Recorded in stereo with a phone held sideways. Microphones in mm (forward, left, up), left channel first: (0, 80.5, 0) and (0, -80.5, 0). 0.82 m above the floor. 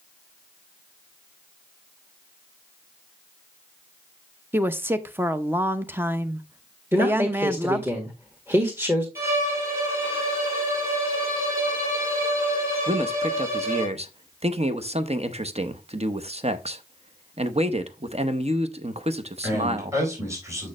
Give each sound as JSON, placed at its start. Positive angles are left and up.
{"t": 4.5, "sound": "a woman speaking", "side_deg": -15, "distance_m": 0.6}
{"t": 6.9, "sound": "a man speaking", "side_deg": -15, "distance_m": 1.6}
{"t": 9.2, "sound": "a violin", "side_deg": -15, "distance_m": 4.0}
{"t": 12.9, "sound": "a man speaking", "side_deg": -45, "distance_m": 0.8}
{"t": 19.4, "sound": "a man speaking", "side_deg": -20, "distance_m": 4.0}